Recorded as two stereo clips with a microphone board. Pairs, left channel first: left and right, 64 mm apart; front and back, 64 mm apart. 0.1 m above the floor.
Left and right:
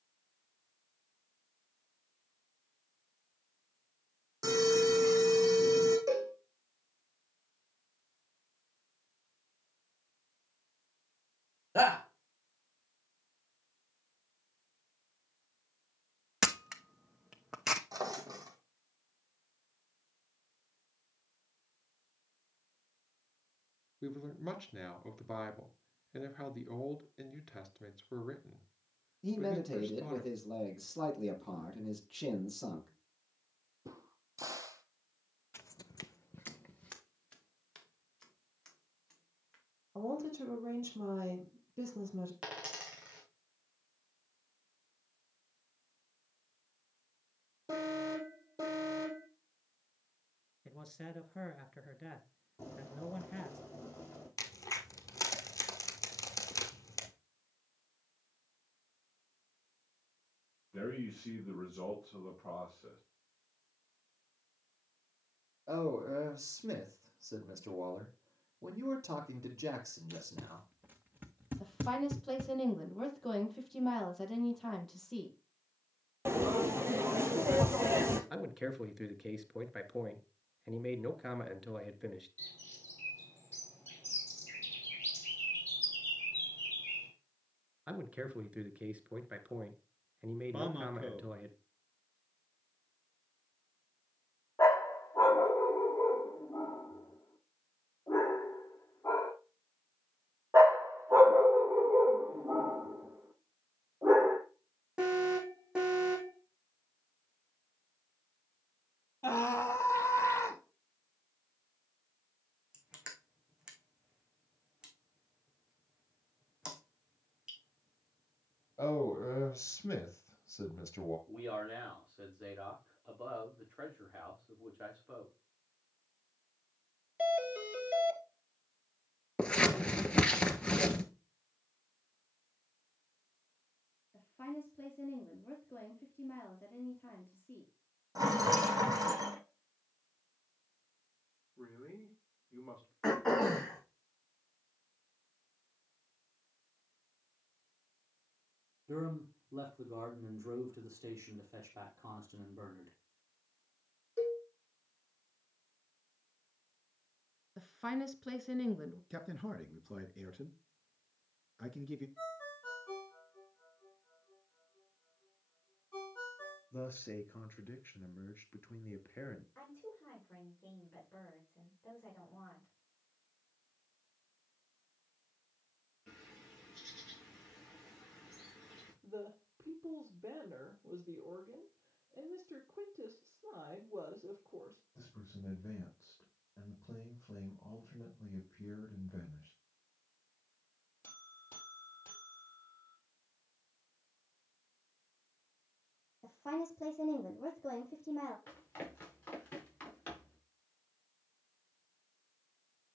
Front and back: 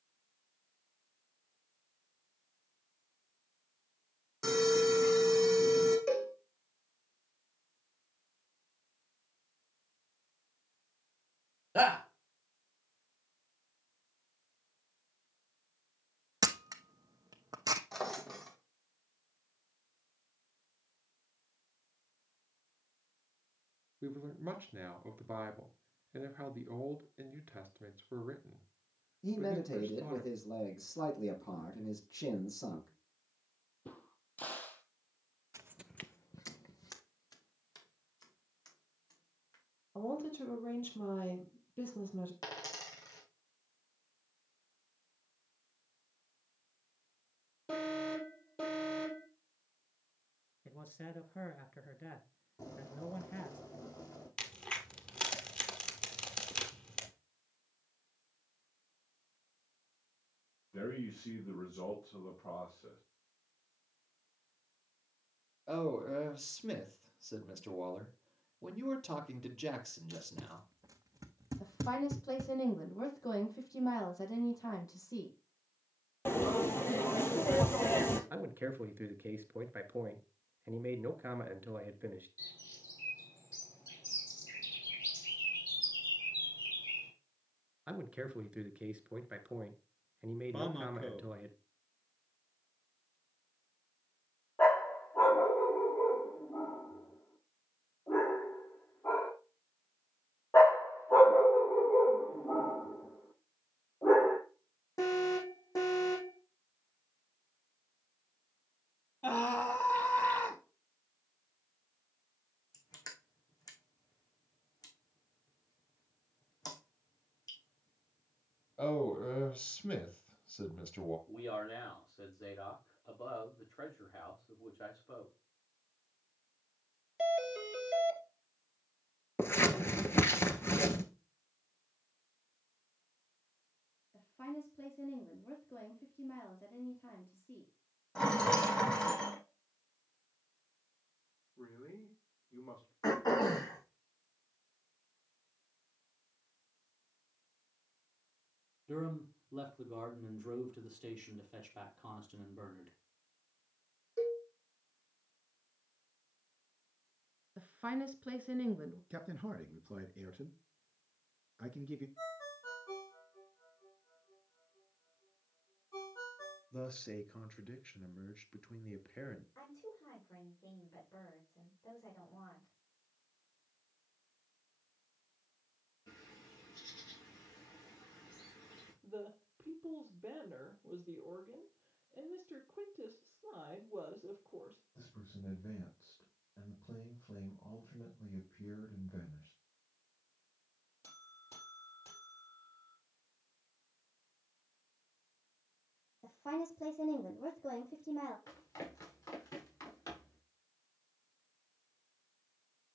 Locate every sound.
4.4 s an alarm: 80° right, 4 m
6.1 s a cowbell: 75° right, 4.5 m
11.8 s a shout: 120° right, 2 m
16.4 s a camera shutter: 175° right, 0.9 m
17.9 s a drawer: 85° right, 1.8 m
24.0 s a man speaking: 170° left, 1.6 m
29.2 s a man speaking: straight ahead, 3.5 m
33.9 s a crack: 65° right, 0.9 m
35.5 s footsteps: 140° left, 0.7 m; by 39.6 s 10° left, 6 m
40.0 s a woman speaking: 55° right, 3 m
42.4 s a dropped coin: 20° right, 3.5 m
47.7 s an alarm: 70° right, 4.5 m
50.6 s a man speaking: 15° left, 1.3 m
52.6 s boiling: 30° left, 3.5 m
54.4 s a crack: 70° left, 1.5 m
60.7 s a man speaking: 5° right, 5.5 m
65.7 s a man speaking: 90° right, 2.5 m
70.1 s tape being pulled: 150° right, 1.3 m
71.6 s a woman speaking: 5° left, 3 m
76.2 s frying: 50° right, 1.2 m
78.3 s a man speaking: 175° right, 1.3 m
82.4 s a bird: 30° left, 4.5 m
87.9 s a man speaking: 130° right, 1.4 m
90.5 s a man speaking: 60° right, 1.2 m
94.6 s a dog barking: 45° left, 1.9 m
100.5 s a dog barking: 50° right, 1.9 m
105.0 s an alarm: 15° right, 4 m
109.2 s a scream: 50° left, 3.5 m
112.7 s crushing: 15° right, 3 m
118.8 s a man speaking: 60° left, 2.5 m
121.3 s a man speaking: 20° right, 6 m
127.2 s a doorbell: 120° right, 2 m
129.4 s scissors: 25° left, 1.2 m
134.1 s a woman speaking: 40° left, 2.5 m
138.2 s a rattle: 75° right, 5 m
141.6 s a man speaking: 15° left, 6.5 m
143.0 s throat clearing: 10° left, 7 m
148.9 s a man speaking: 95° right, 2.5 m
154.2 s a cowbell: 30° left, 3.5 m
157.6 s a woman speaking: 175° right, 1.1 m
159.1 s a man speaking: 175° right, 1.1 m
162.2 s a ringtone: 20° left, 6 m
166.7 s a man speaking: 65° left, 1.4 m
169.6 s a woman speaking: 30° left, 6.5 m
176.1 s a bird: 10° left, 6.5 m
179.0 s a woman speaking: 115° right, 1.9 m
184.9 s a man speaking: 40° left, 3.5 m
191.0 s a buzzer: 35° left, 3.5 m
196.2 s a woman speaking: 45° left, 6 m
198.5 s running footsteps: 30° left, 6 m; by 200.4 s 25° left, 7 m